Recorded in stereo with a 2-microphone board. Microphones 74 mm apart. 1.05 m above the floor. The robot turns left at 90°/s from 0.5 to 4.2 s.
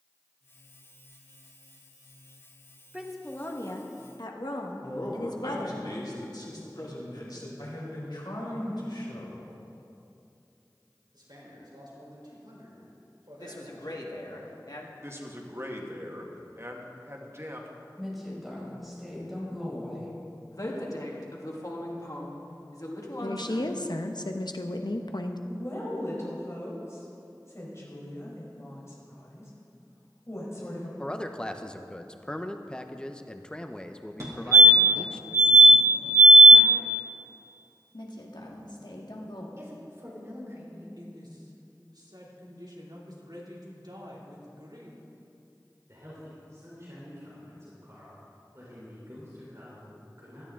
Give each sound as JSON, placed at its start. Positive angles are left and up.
{"t": 2.9, "sound": "a woman speaking", "azimuth_deg": -165, "distance_m": 1.4}
{"t": 4.8, "sound": "a man speaking", "side_deg": 65, "distance_m": 2.5}
{"t": 7.6, "sound": "a man speaking", "side_deg": 85, "distance_m": 4.5}
{"t": 11.1, "sound": "a man speaking", "side_deg": -80, "distance_m": 4.0}
{"t": 13.4, "sound": "a man speaking", "side_deg": 60, "distance_m": 1.8}
{"t": 15.0, "sound": "a man speaking", "side_deg": -35, "distance_m": 1.5}
{"t": 18.0, "sound": "a woman speaking", "side_deg": 0, "distance_m": 5.0}
{"t": 20.5, "sound": "a woman speaking", "side_deg": 50, "distance_m": 2.0}
{"t": 23.2, "sound": "a woman speaking", "side_deg": 70, "distance_m": 0.9}
{"t": 25.5, "sound": "a woman speaking", "side_deg": 40, "distance_m": 4.0}
{"t": 31.0, "sound": "a man speaking", "side_deg": 10, "distance_m": 0.7}
{"t": 34.2, "sound": "a fire alarm", "side_deg": -50, "distance_m": 2.5}
{"t": 37.9, "sound": "a woman speaking", "side_deg": 75, "distance_m": 1.9}
{"t": 39.6, "sound": "a woman speaking", "side_deg": -40, "distance_m": 3.5}
{"t": 41.0, "sound": "a woman speaking", "side_deg": -70, "distance_m": 2.5}
{"t": 45.9, "sound": "a man speaking", "side_deg": -40, "distance_m": 3.5}